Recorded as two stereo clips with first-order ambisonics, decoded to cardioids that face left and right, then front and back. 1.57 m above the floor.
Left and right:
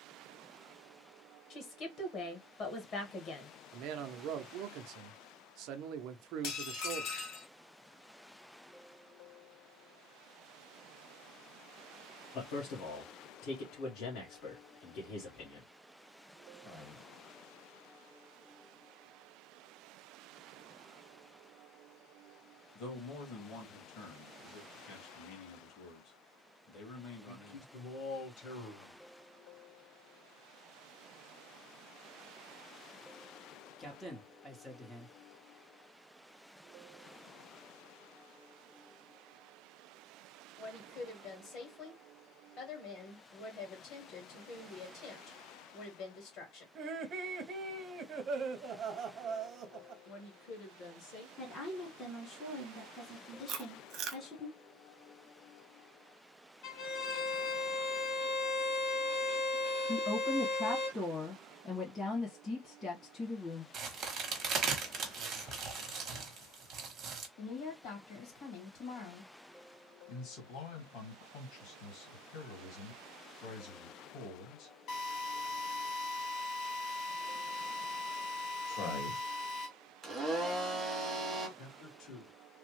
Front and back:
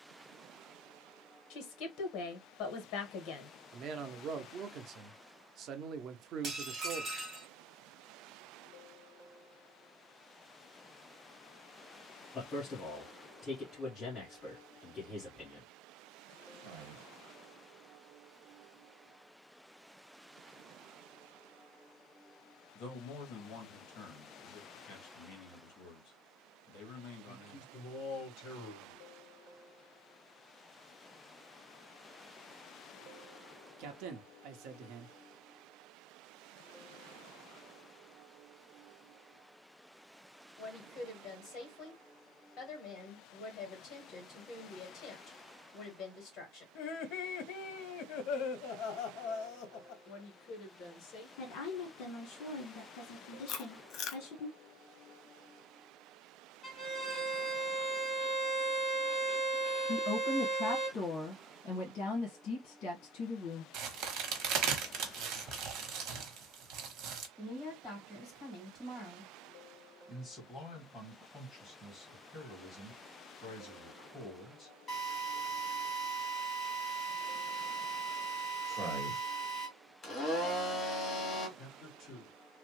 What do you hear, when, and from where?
1.5 s a woman speaking: 40° left, 1.2 m
3.7 s a man speaking: 125° right, 0.5 m
6.4 s dishes clattering: 110° left, 0.9 m
12.3 s a man speaking: 70° left, 1.2 m
16.6 s a man speaking: 175° left, 1.2 m
22.8 s a man speaking: 45° left, 1.5 m
27.2 s a man speaking: 55° left, 1.6 m
33.8 s a man speaking: 170° left, 0.7 m
40.6 s a woman speaking: 50° left, 1.9 m
46.8 s laughter: 35° right, 0.6 m
50.0 s a woman speaking: 50° left, 1.3 m
51.4 s a woman speaking: 15° left, 1.0 m
53.5 s chewing: 45° right, 0.6 m
56.6 s a violin: 85° left, 2 m
59.9 s a woman speaking: 30° left, 1.3 m
63.7 s a crack: 145° right, 0.8 m
67.4 s a woman speaking: 70° left, 2 m
70.1 s a man speaking: 75° left, 2 m
74.9 s a drill: 75° left, 1.3 m
78.7 s a man speaking: 110° left, 1.0 m
80.0 s a blender: 30° right, 1.0 m
81.6 s a man speaking: 55° left, 1.7 m